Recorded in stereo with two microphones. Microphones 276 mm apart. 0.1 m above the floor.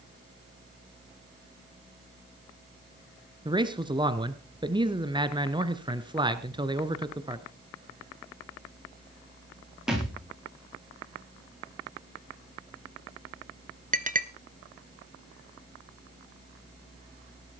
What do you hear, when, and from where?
3.5 s a man speaking: 15° right (ahead or behind), 1.2 m
9.9 s a thud: centre (ahead or behind), 9 m
13.9 s a clink: 30° right (ahead or behind), 0.9 m